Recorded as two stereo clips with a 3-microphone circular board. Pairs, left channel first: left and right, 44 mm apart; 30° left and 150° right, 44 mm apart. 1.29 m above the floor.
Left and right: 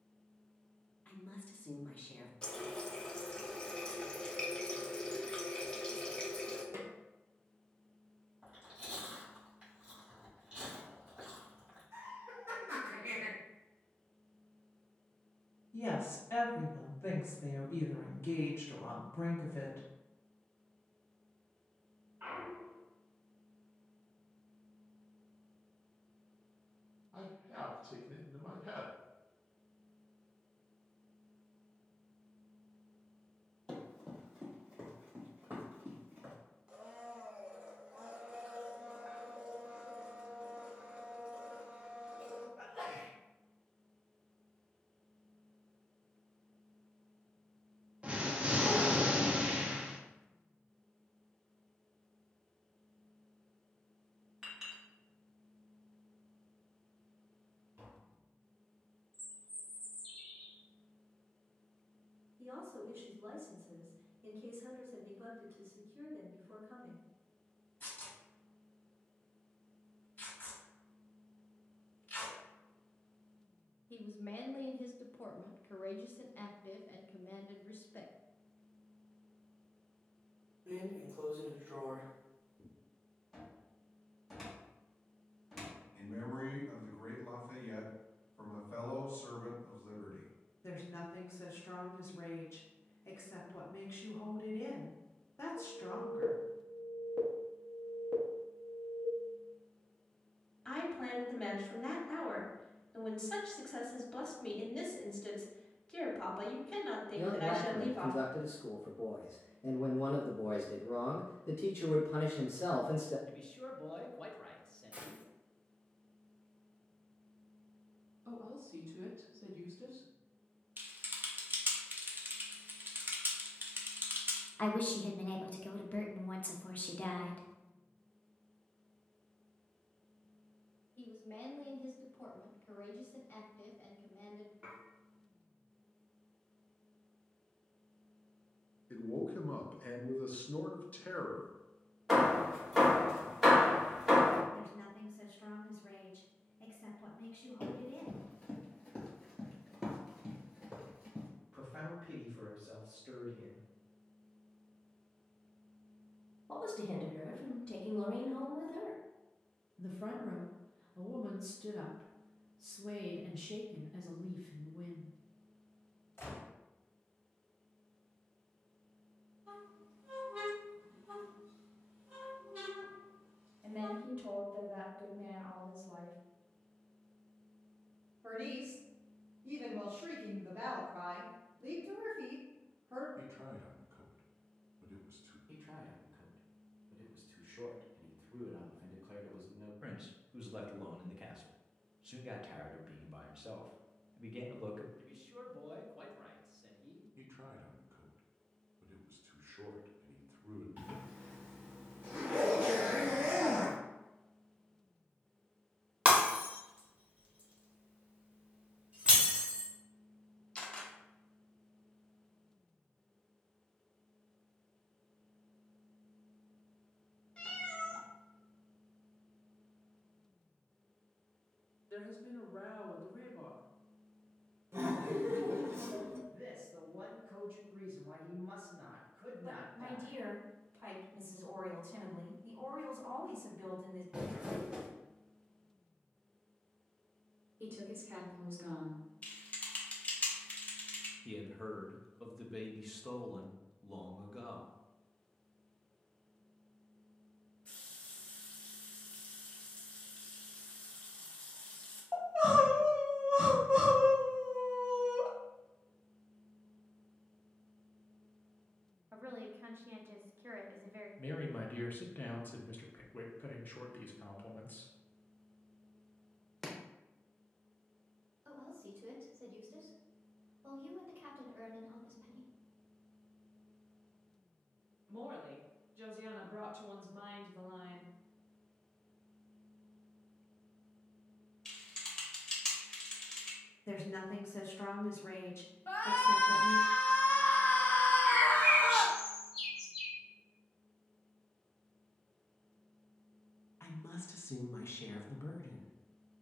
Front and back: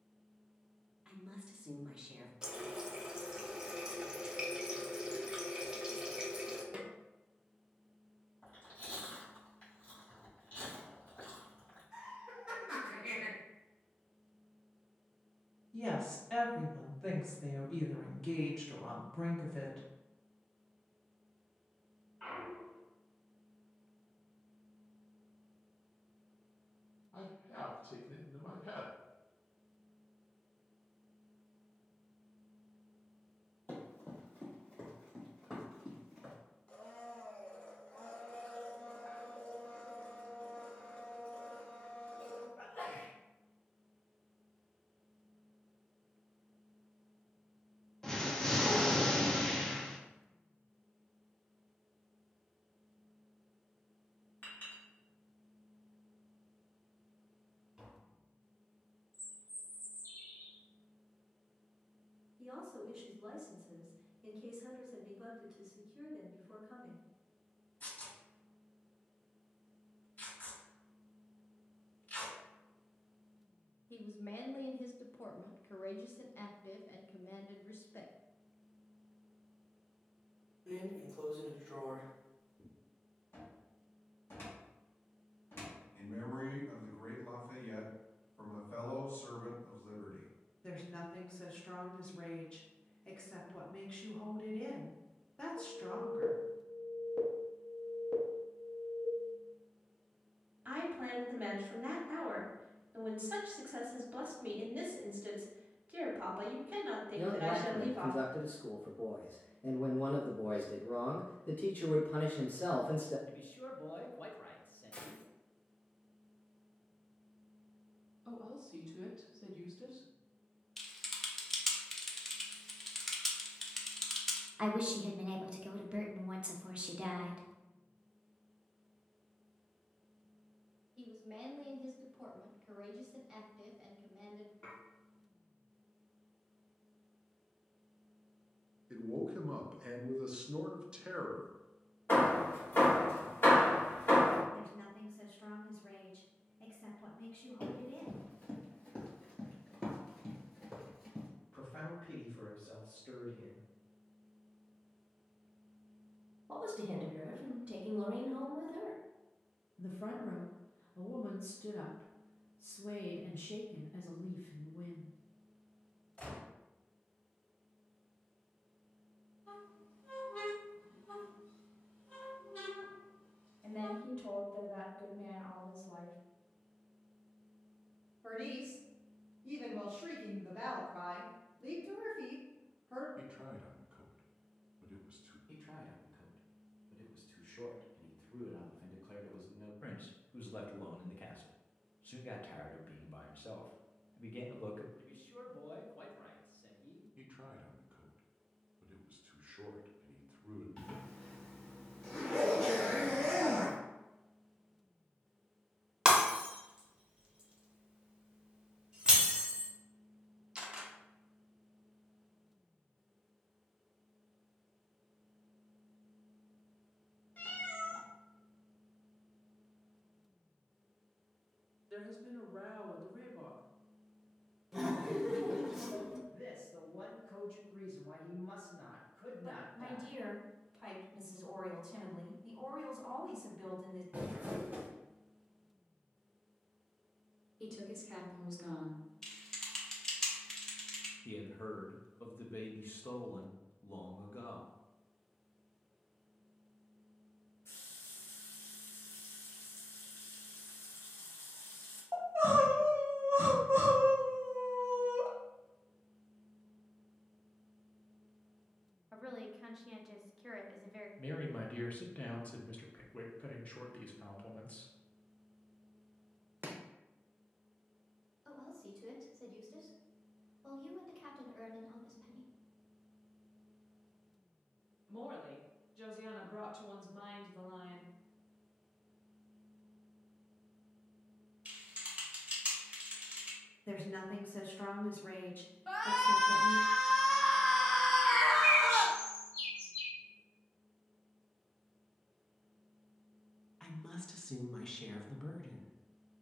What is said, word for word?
I must assume my share of... Yes, everyone thinks they are either engaged or on the brink of it. I have taken it into my head. He also issues licenses in case hunters have neglected to secure them before coming. He was manly in his deportment, courageous and active, and commanded respect. In and close in a drawer. In memory of the great Lafayette, from a fellow servant of liberty. There's nothing so strong as rage, except what makes you hold it in. That's stronger. I planned the match from that hour, and when such success has blessed me in this instance, dear Papa, you cannot think Young that I shall leave off. conducted a school for boys, and when one of the boys did wrong, the teacher would punish himself instead. To be sure, boy, quite right, said he. Oh, I'll see to it, said Eustace. I wish she had been able to go to Burton once before she died. He was manly in his deportment, courageous and active, and commanded... It woke him up, and with a snort of terror... There's nothing so strong as rage, except what makes you hold it in. Profound pity for himself stirred him. What was to hinder her from taking Lorraine home with her? In the front room, a woman stood up, swayed and shaken as a leaf in the wind. And then he told of that good man all his life. Bernice, even while shrieking the battle cry, leaped to her feet, her... He tried on the coat, but it was too... He tried on the coat. But it was too short, and he threw it off and declared it was no prince, who was left alone in the castle. Soon got tired of being by himself, and began to look at... To be sure, boy, quite right, said he. He tried on the coat, but it was too short, and he threw it... There has been a row at the Raybar. This, the one cogent reason why he must not, could but, not. My die. dear, piped Missus Oriole timidly, the Orioles always have built in this. He took his cap and was gone. He had heard of the baby stolen long ago. Conscientious curate is a very... Mary, my dear, sit down, said Mister Pickwick, cutting short these compliments. Oh, I'll see to it, said Eustace. Well, you and the captain earn an honest penny. Morley, Josiana brought to one's mind the line. There's nothing so strong as rage, ah! except that we... I must assume my share of the burden.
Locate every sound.
1.1 s a woman speaking: 135° left, 0.8 m
2.4 s a running tap: 150° left, 0.6 m
6.7 s a snare drum: 90° right, 0.5 m
8.4 s chewing: 25° right, 1.8 m
11.9 s laughter: 65° right, 1.7 m
15.7 s a woman speaking: 110° left, 0.9 m
22.2 s a clunk: 50° right, 1.7 m
27.1 s a man speaking: 5° right, 0.6 m
33.7 s running footsteps: 20° left, 1.8 m; by 36.3 s 55° right, 3.5 m
36.7 s a blender: 25° right, 0.7 m
42.6 s a sneeze: 15° right, 1.8 m
48.0 s an explosion: 40° right, 0.5 m
54.4 s a clink: 5° right, 1.5 m
57.8 s tapping: 65° right, 1.8 m
59.1 s a bird: 15° left, 1.5 m
62.4 s a woman speaking: 65° right, 1.9 m
67.8 s tearing paper: 60° left, 1.7 m
73.9 s a woman speaking: 55° left, 0.6 m
80.7 s a drawer: 50° right, 1.3 m
83.3 s a cupboard door: 5° left, 1.1 m
85.9 s a man speaking: 65° left, 1.3 m
90.6 s a woman speaking: 100° left, 1.0 m
95.6 s an alarm: 35° right, 0.7 m
100.7 s a woman speaking: 160° left, 1.1 m
107.2 s a man speaking: 75° left, 0.9 m
113.3 s a man speaking: 30° left, 0.6 m
114.9 s a gunshot: 30° right, 0.5 m
118.2 s a woman speaking: 70° right, 1.7 m
120.8 s typing on a keyboard: 55° right, 0.5 m
124.6 s a woman speaking: 150° left, 0.6 m
131.0 s a woman speaking: 130° left, 1.1 m
134.6 s dishes clattering: 25° right, 2.0 m
138.9 s a man speaking: 145° left, 0.6 m
142.1 s hammering: straight ahead, 1.2 m
144.5 s a woman speaking: 60° left, 1.1 m
147.6 s running footsteps: 60° left, 1.8 m; by 151.3 s 75° right, 1.4 m
151.5 s a man speaking: 20° right, 1.1 m
156.5 s a woman speaking: 160° left, 0.6 m
159.8 s a woman speaking: straight ahead, 0.5 m
166.2 s a gunshot: 85° left, 1.8 m
169.5 s a squeak: 25° right, 1.8 m
173.6 s a woman speaking: 30° right, 1.9 m
178.2 s a woman speaking: 55° right, 0.9 m
183.2 s a man speaking: 85° right, 1.1 m
185.5 s a man speaking: 35° right, 1.7 m
189.8 s a man speaking: 15° right, 0.7 m
195.0 s a man speaking: 5° right, 0.8 m
197.2 s a man speaking: 90° right, 0.6 m
200.8 s a zipper: 45° right, 1.8 m
206.1 s breaking glass: 105° right, 0.9 m
210.6 s a camera shutter: 150° left, 0.7 m
217.4 s a cat meowing: 40° left, 0.6 m
221.9 s a woman speaking: 120° left, 1.0 m
224.7 s laughter: 65° right, 0.7 m
226.3 s a woman speaking: 30° right, 1.7 m
229.4 s a woman speaking: 60° right, 1.7 m
234.1 s crumpling: 150° right, 0.9 m
237.6 s a woman speaking: 55° right, 1.2 m
239.2 s typing on a keyboard: 100° left, 0.6 m
241.2 s a man speaking: straight ahead, 0.6 m
247.7 s a running tap: 30° left, 0.8 m
252.1 s crying: 155° right, 0.7 m
259.1 s a woman speaking: 65° right, 0.6 m
261.2 s a man speaking: 70° left, 0.6 m
266.6 s chopping: straight behind, 0.6 m
268.4 s a woman speaking: 50° right, 1.5 m
275.1 s a woman speaking: 50° right, 1.9 m
281.6 s typing on a keyboard: 165° left, 0.9 m
283.9 s a woman speaking: 70° left, 0.8 m
285.9 s a shout: 120° left, 0.6 m
288.2 s a bird: 5° right, 1.6 m
293.8 s a woman speaking: 110° left, 0.5 m